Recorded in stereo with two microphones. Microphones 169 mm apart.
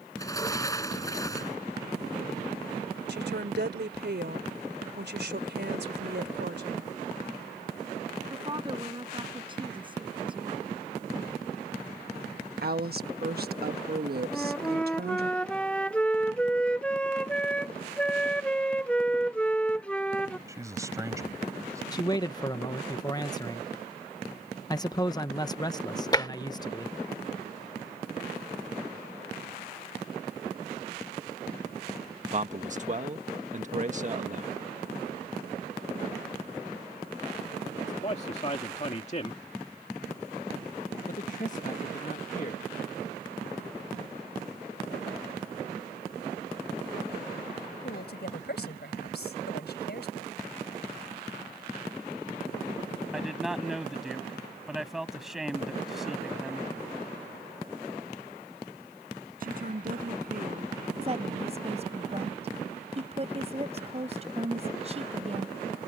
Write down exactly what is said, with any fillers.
She turned deadly pale when she shook hands with me at parting. Her father went up after tea this evening. Alice pursed up her lips and turned her... She's a stranger. She waited for a moment before answering. I suppose I'm less restless than I used to be. Vampa was twelve, and Teresa eleven. Twice the size of Tiny Tim. But the trespasser did not hear. An altogether person, perhaps, the one she cares for. I did not know the Duke, but I felt ashamed of deceiving him. She turned deadly pale. Suddenly his face grew white. He put his lips close to Ernest's cheek again.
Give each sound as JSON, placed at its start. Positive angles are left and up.
{"t": 0.2, "sound": "a sliding door", "side_deg": 20}
{"t": 3.1, "sound": "a woman speaking", "side_deg": -80}
{"t": 8.3, "sound": "a woman speaking", "side_deg": -30}
{"t": 12.6, "sound": "a woman speaking", "side_deg": -65}
{"t": 14.3, "sound": "a flute", "side_deg": 5}
{"t": 20.5, "sound": "a man speaking", "side_deg": -15}
{"t": 21.9, "sound": "a man speaking", "side_deg": 25}
{"t": 26.1, "sound": "tapping", "side_deg": 25}
{"t": 32.3, "sound": "a man speaking", "side_deg": -45}
{"t": 37.8, "sound": "a man speaking", "side_deg": 40}
{"t": 41.1, "sound": "a man speaking", "side_deg": 50}
{"t": 47.8, "sound": "a woman speaking", "side_deg": 75}
{"t": 53.1, "sound": "a man speaking", "side_deg": 0}
{"t": 59.4, "sound": "a woman speaking", "side_deg": -55}
{"t": 61.0, "sound": "a woman speaking", "side_deg": -35}